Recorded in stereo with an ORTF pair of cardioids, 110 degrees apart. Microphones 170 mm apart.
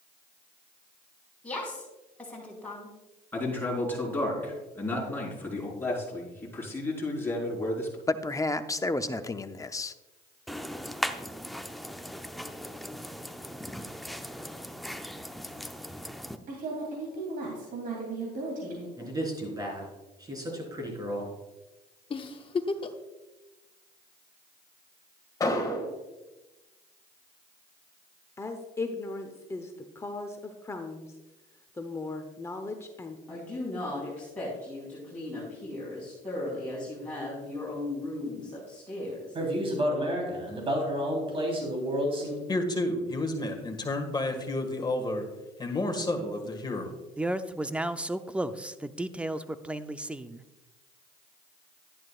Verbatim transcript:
Yes, assented Thom. I then traveled till dark, and that night for the old. Lastly, he proceeded to examine where this. But perhaps there was nothing in this. I feel that anything less will neither be rehabilitated. And it is too bad. She is such a pretty girl. As ignorance is the cause of crimes, the more knowledge and... I do not expect you to clean up here as thoroughly as you have your own rooms upstairs. Her views about America and about her own place in the world seem... Here too, he was met and turned by a few of the older and more subtle of the hero. The earth was now so close that details were plainly seen.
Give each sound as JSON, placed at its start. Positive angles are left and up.
{"t": 1.4, "sound": "a woman speaking", "azimuth_deg": 10, "distance_m": 4.5}
{"t": 3.3, "sound": "a man speaking", "azimuth_deg": 10, "distance_m": 4.5}
{"t": 5.8, "sound": "a man speaking", "azimuth_deg": 15, "distance_m": 4.5}
{"t": 8.1, "sound": "a man speaking", "azimuth_deg": 20, "distance_m": 0.6}
{"t": 10.5, "sound": "ticking", "azimuth_deg": 0, "distance_m": 0.6}
{"t": 16.5, "sound": "a woman speaking", "azimuth_deg": -60, "distance_m": 3.0}
{"t": 19.0, "sound": "a man speaking", "azimuth_deg": -20, "distance_m": 4.0}
{"t": 22.1, "sound": "a giggle", "azimuth_deg": 30, "distance_m": 0.7}
{"t": 25.4, "sound": "an explosion", "azimuth_deg": 20, "distance_m": 2.0}
{"t": 28.4, "sound": "a woman speaking", "azimuth_deg": 15, "distance_m": 0.9}
{"t": 33.3, "sound": "a woman speaking", "azimuth_deg": 10, "distance_m": 4.5}
{"t": 39.4, "sound": "a man speaking", "azimuth_deg": -35, "distance_m": 3.5}
{"t": 42.5, "sound": "a man speaking", "azimuth_deg": 25, "distance_m": 1.8}
{"t": 47.2, "sound": "a man speaking", "azimuth_deg": -5, "distance_m": 0.5}